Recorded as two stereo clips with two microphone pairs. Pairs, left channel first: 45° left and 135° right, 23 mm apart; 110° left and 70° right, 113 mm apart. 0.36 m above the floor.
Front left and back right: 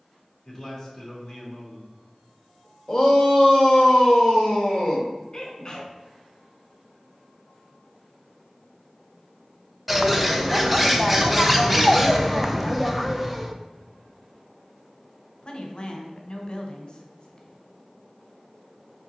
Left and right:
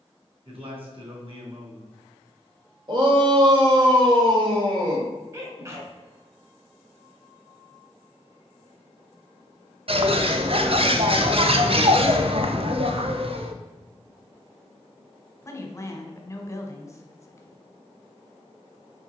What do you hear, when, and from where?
0.5 s a man speaking: 40° right, 2.5 m
2.9 s a shout: 45° right, 1.1 m
5.3 s a sneeze: 15° right, 2 m
9.9 s a bird: 60° right, 0.6 m
15.4 s a woman speaking: 60° left, 1.2 m